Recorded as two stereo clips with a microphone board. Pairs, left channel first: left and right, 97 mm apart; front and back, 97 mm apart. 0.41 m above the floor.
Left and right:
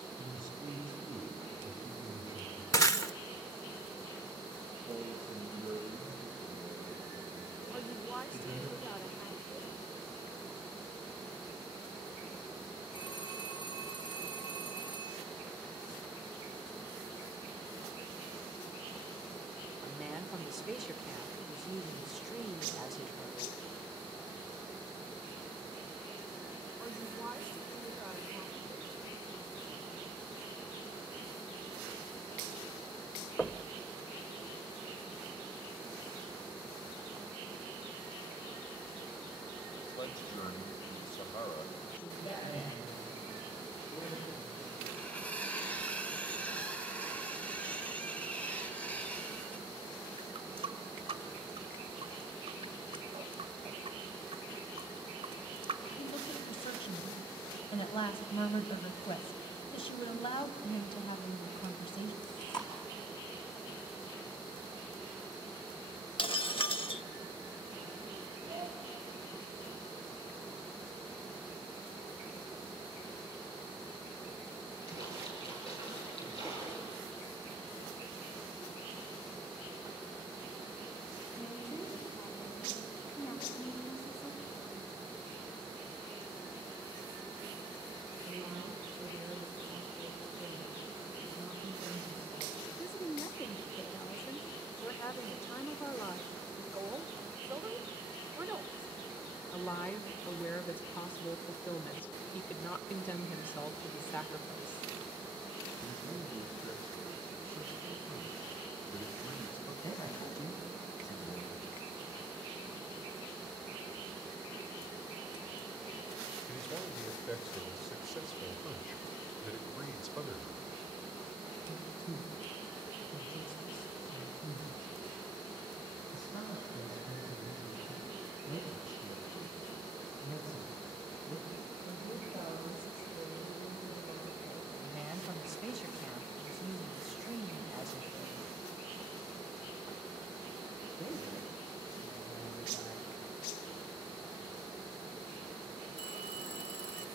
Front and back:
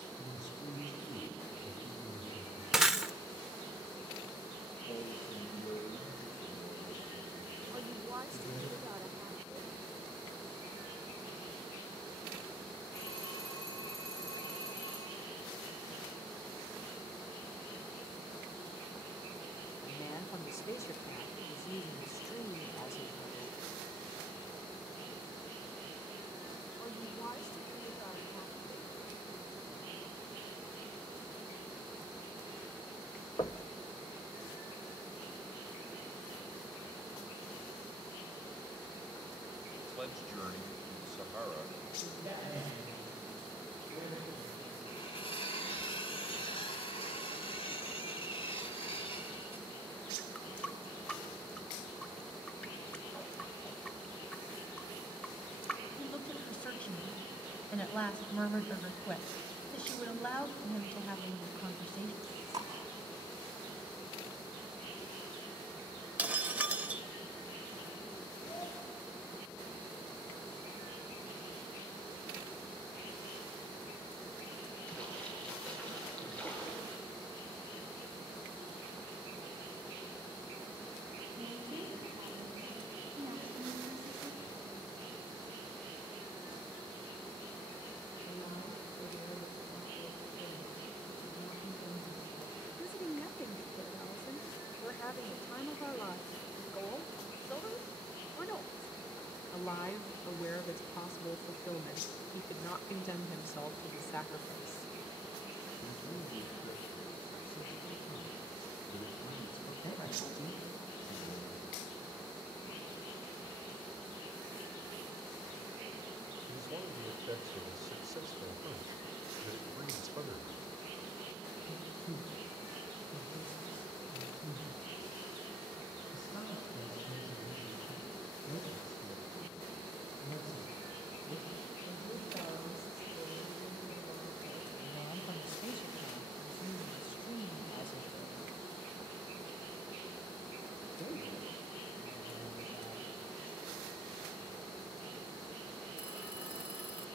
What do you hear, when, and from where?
0.2 s a man speaking: 35° right, 7.5 m
2.7 s breaking glass: 95° left, 0.6 m
4.9 s a man speaking: straight ahead, 5 m
7.7 s a woman speaking: 150° left, 1.0 m
12.9 s a phone ringing: 55° left, 8 m
19.8 s a woman speaking: 5° right, 1.0 m
26.8 s a woman speaking: 10° left, 1.7 m
33.4 s knocking: 10° left, 0.9 m
39.9 s a man speaking: 95° left, 2.0 m
42.0 s a man speaking: 115° left, 8.5 m
44.9 s cutlery clinking: 15° left, 1.3 m
50.2 s a running tap: 75° right, 1.3 m
56.0 s a woman speaking: 75° left, 2 m
62.2 s chewing: 125° left, 4 m
66.2 s breaking glass: 105° left, 0.6 m
68.4 s a child speaking: 50° right, 2.5 m
74.9 s a splash: 80° left, 9 m
81.4 s a woman speaking: 130° left, 4 m
88.2 s a woman speaking: 20° left, 6 m
92.8 s a woman speaking: 55° left, 0.8 m
96.5 s a woman speaking: 50° right, 1.1 m
99.5 s a woman speaking: 35° left, 1.2 m
105.8 s a man speaking: 15° left, 4 m
109.8 s a man speaking: 40° left, 4 m
116.5 s a man speaking: straight behind, 1.5 m
121.7 s a man speaking: 70° left, 4 m
126.1 s a man speaking: 45° left, 3.5 m
131.8 s a woman speaking: 60° left, 8.5 m
134.8 s a woman speaking: 5° right, 1.7 m
141.0 s a man speaking: 30° left, 5.5 m
146.0 s a phone ringing: 105° left, 1.4 m